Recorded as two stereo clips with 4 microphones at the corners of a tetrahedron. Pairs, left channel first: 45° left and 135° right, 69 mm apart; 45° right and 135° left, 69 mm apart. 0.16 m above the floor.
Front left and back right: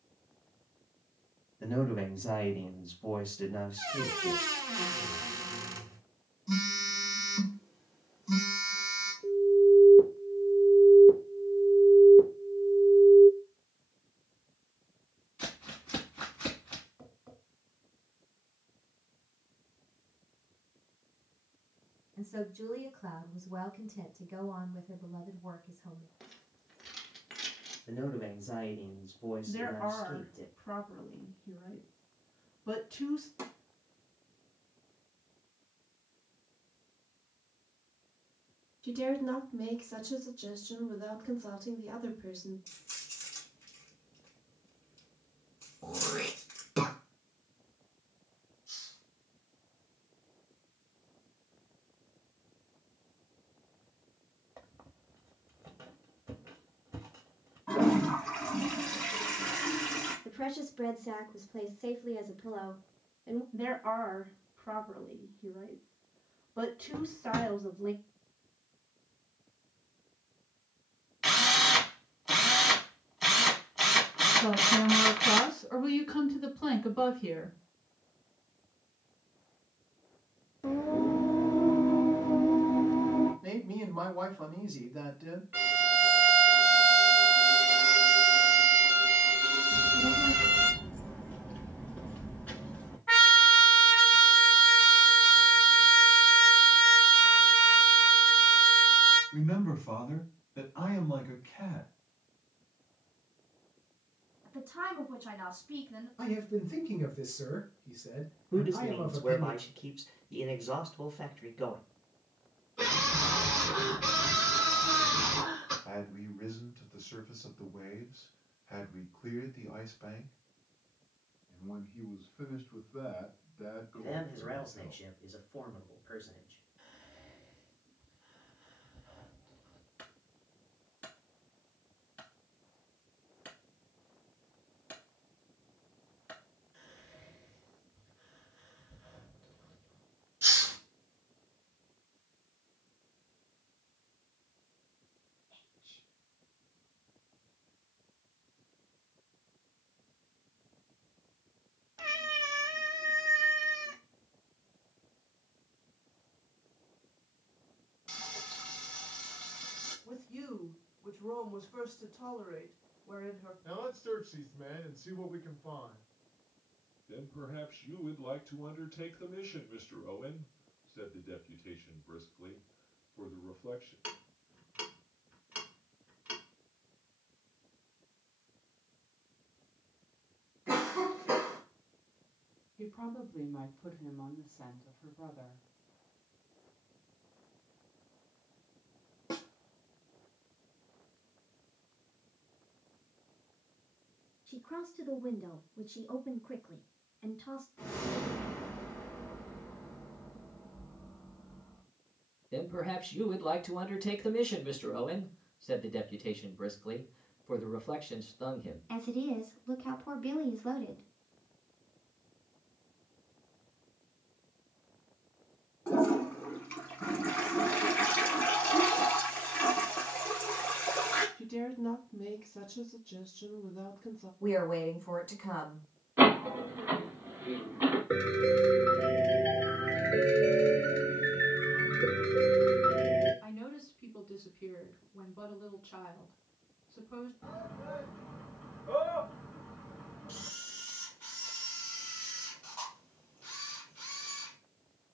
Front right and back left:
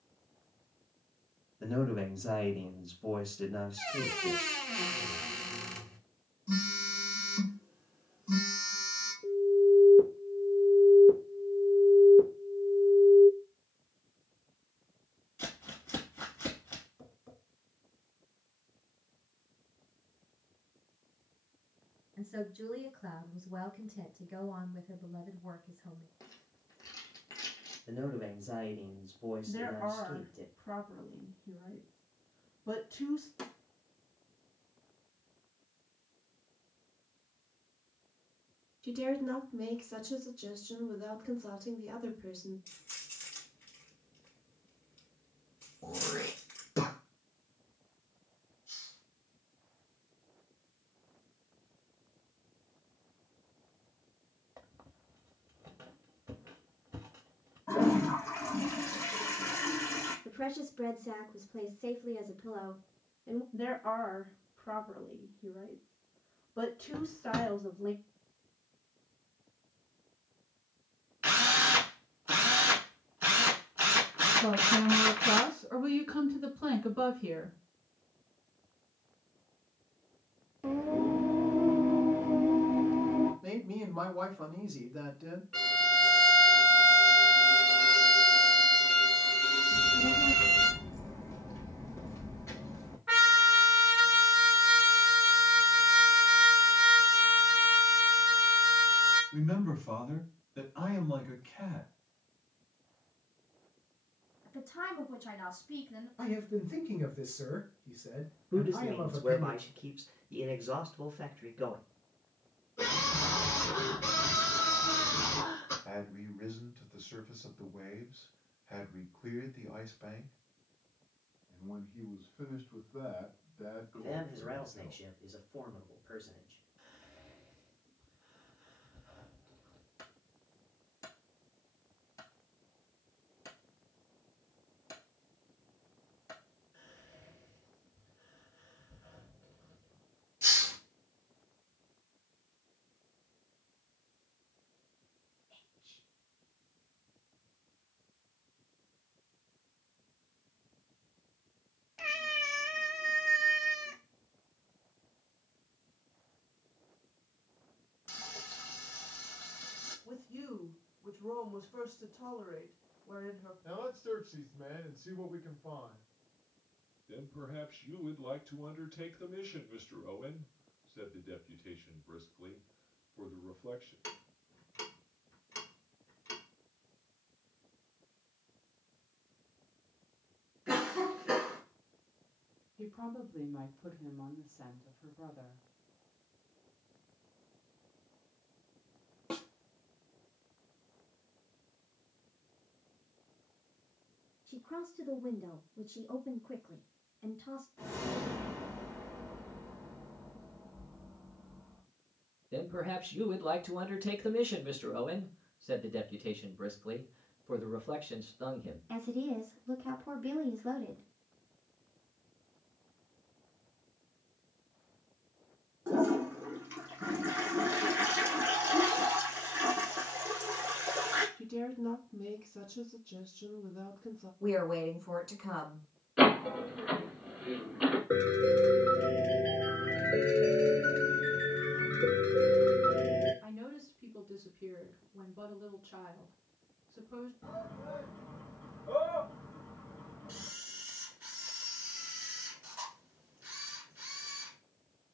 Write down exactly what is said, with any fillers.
The note of anxiety in his voice did not escape Dick. And so Julia Cloud was well content to go on with her beloved work as homemaker. The note of anxiety in his voice did not escape Dick. Properly, he writes. But two... She dared not make such a suggestion without consulting the other person. The precious bread sack was placed safely as a pillow. And there are, properly, he writes, but two styles of link. Sledgehammer across, or will you come to the plank above here? Made me and my wife uneasy, that did. Remember, Father, that I am like a cat. At the time of which I now speak, then... I have been thinking of this, sir, he said. Buddhist means whereby she keeps the inexhaustible factory going. Had we risen to the surface of the waves, had we cleared the ice bank? And when he was finished with that, Dad... Then his rattlesnake ship is a formidable personage. With you, which Rome was first to tolerate, wherein her... Now let's search these men and see what we can find. Then perhaps you would like to undertake the mission, Mister Owen, said the deputation briskly, for the reflection. He probably might put him on the scent of her brother. She crossed to the window, which she opened quickly, and tossed... Then perhaps you would like to undertake the mission, Mister Owen, said the deputation briskly, for the reflection stung him. As it is, look how poor Billy is loaded. She dared not make such a suggestion without consulting. We are waiting for it to come. I noticed people disappeared when but a little child. Suppose... Oh!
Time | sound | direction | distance
1.6 | a man speaking | 35° left | 1.0 m
3.8 | a squeak | 125° right | 0.6 m
6.5 | a phone buzzing | 145° left | 1.3 m
9.2 | an alarm | 50° right | 0.9 m
15.4 | crumpling | 15° right | 1.8 m
17.0 | tapping | 135° right | 1.7 m
22.2 | a woman speaking | 155° right | 1.4 m
26.2 | a rattle | 45° right | 1.0 m
27.9 | a man speaking | 70° left | 1.4 m
29.5 | a woman speaking | 30° right | 1.5 m
33.4 | a snare drum | 120° right | 0.8 m
38.8 | a woman speaking | 160° right | 1.1 m
42.7 | keys jangling | 5° left | 1.5 m
45.8 | throat clearing | 40° right | 0.7 m
48.7 | a hiss | straight ahead | 1.6 m
54.6 | a squeak | straight behind | 0.7 m
57.7 | a toilet flushing | 25° right | 1.4 m
60.2 | a woman speaking | 50° right | 1.2 m
63.5 | a woman speaking | 85° right | 1.2 m
66.9 | a drawer | 125° right | 0.6 m
71.2 | a drill | 135° left | 0.7 m
74.4 | a woman speaking | 120° left | 1.1 m
80.6 | singing | 65° left | 1.0 m
83.4 | a woman speaking | 170° right | 1.2 m
85.5 | a violin | 115° right | 1.2 m
89.7 | a child speaking | 20° right | 1.4 m
93.1 | a trumpet | 90° left | 1.2 m
99.3 | a man speaking | 40° left | 1.8 m
104.5 | a woman speaking | 85° right | 1.5 m
106.2 | a man speaking | 15° left | 2.0 m
108.5 | a man speaking | 150° left | 1.3 m
112.8 | a scream | 35° right | 2.0 m
115.8 | a man speaking | 20° left | 1.7 m
121.5 | a man speaking | 30° right | 1.4 m
123.9 | a man speaking | 35° left | 1.7 m
126.8 | whispering | 165° right | 1.1 m
130.0 | a clunk | 20° right | 1.3 m
136.7 | whispering | 35° right | 1.7 m
140.4 | a hiss | straight behind | 0.6 m
145.5 | whispering | 35° left | 1.6 m
152.0 | a cat meowing | 145° right | 0.6 m
158.1 | frying | 25° right | 0.7 m
160.1 | a woman speaking | 30° right | 1.5 m
163.6 | a man speaking | 10° right | 1.9 m
167.1 | a man speaking | 25° left | 1.7 m
174.0 | ticking | 70° right | 1.2 m
180.7 | a cough | 165° right | 1.8 m
182.8 | a woman speaking | 5° right | 1.3 m
189.3 | a snare drum | 30° left | 0.5 m
194.5 | a woman speaking | 15° right | 1.8 m
197.8 | a whoosh | 5° right | 1.6 m
202.5 | a man speaking | 110° left | 1.1 m
208.9 | a woman speaking | 100° left | 1.4 m
215.9 | a toilet flushing | 95° left | 0.8 m
221.4 | a woman speaking | straight ahead | 1.1 m
224.4 | a woman speaking | 50° left | 1.1 m
226.2 | a door slam | 140° right | 1.1 m
228.1 | a piano | 5° right | 1.9 m
233.4 | a woman speaking | 95° left | 1.5 m
237.4 | a shout | 25° right | 1.7 m
240.3 | a camera shutter | 90° left | 1.6 m